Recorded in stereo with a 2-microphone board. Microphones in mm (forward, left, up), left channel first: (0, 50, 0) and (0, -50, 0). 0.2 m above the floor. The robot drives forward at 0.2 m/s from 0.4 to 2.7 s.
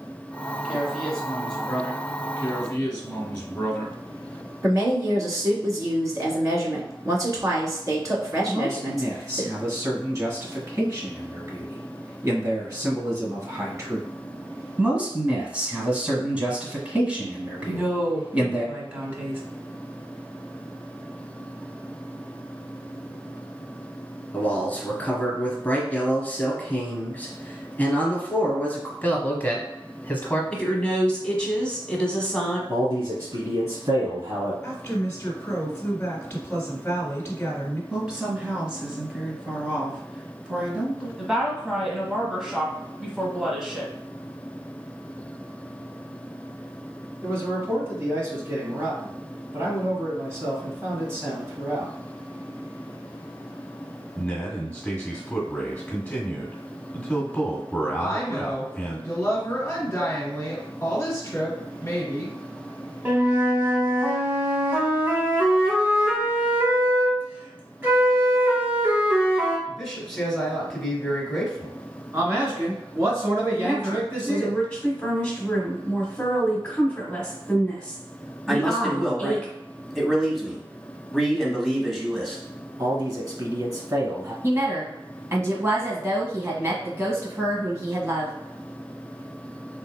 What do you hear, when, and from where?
0.5 s a man speaking: 5° left (ahead or behind), 1.4 m
2.2 s a man speaking: 20° left (ahead or behind), 1.1 m
4.6 s a woman speaking: 35° right (ahead or behind), 1.4 m
8.5 s a man speaking: 35° right (ahead or behind), 1.4 m
14.8 s a man speaking: 15° right (ahead or behind), 1.3 m
17.6 s a woman speaking: 20° right (ahead or behind), 1.1 m
24.3 s a man speaking: 15° left (ahead or behind), 1.2 m
29.0 s a man speaking: 20° left (ahead or behind), 1.0 m
30.5 s a woman speaking: 10° left (ahead or behind), 1.2 m
32.7 s a man speaking: 45° right (ahead or behind), 1.9 m
34.6 s a woman speaking: 15° left (ahead or behind), 1.5 m
37.9 s a woman speaking: 10° right (ahead or behind), 1.5 m
41.2 s a woman speaking: 10° right (ahead or behind), 1.0 m
47.2 s a man speaking: 30° right (ahead or behind), 1.9 m
54.1 s a man speaking: 15° left (ahead or behind), 1.8 m
58.0 s a woman speaking: 25° left (ahead or behind), 1.7 m
63.0 s a flute: 20° right (ahead or behind), 1.2 m
69.7 s a man speaking: 5° left (ahead or behind), 1.6 m
72.1 s a man speaking: 30° right (ahead or behind), 1.9 m
73.6 s a woman speaking: 10° left (ahead or behind), 1.7 m
78.5 s a man speaking: centre (ahead or behind), 1.0 m
82.8 s a man speaking: 45° right (ahead or behind), 1.4 m
84.4 s a woman speaking: 30° right (ahead or behind), 1.3 m